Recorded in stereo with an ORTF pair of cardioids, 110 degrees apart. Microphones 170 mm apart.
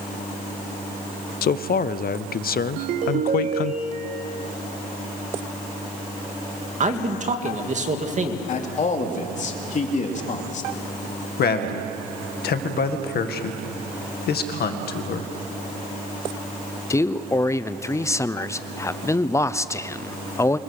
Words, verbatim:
So far as I'm concerned, I'm quite con- I've been talking of this sort of thing. At all events, he is honest. Gravity, tempered by the parachute, is kind to her. Two or even three summers have been lost to him. Oh,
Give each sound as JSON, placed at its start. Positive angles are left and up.
{"t": 1.4, "sound": "a man speaking", "azimuth_deg": 60, "distance_m": 0.6}
{"t": 2.8, "sound": "a ringtone", "azimuth_deg": -55, "distance_m": 2.5}
{"t": 6.8, "sound": "a man speaking", "azimuth_deg": -45, "distance_m": 2.5}
{"t": 8.5, "sound": "a man speaking", "azimuth_deg": 45, "distance_m": 3.0}
{"t": 11.4, "sound": "a man speaking", "azimuth_deg": 70, "distance_m": 1.8}
{"t": 16.9, "sound": "a man speaking", "azimuth_deg": 15, "distance_m": 0.8}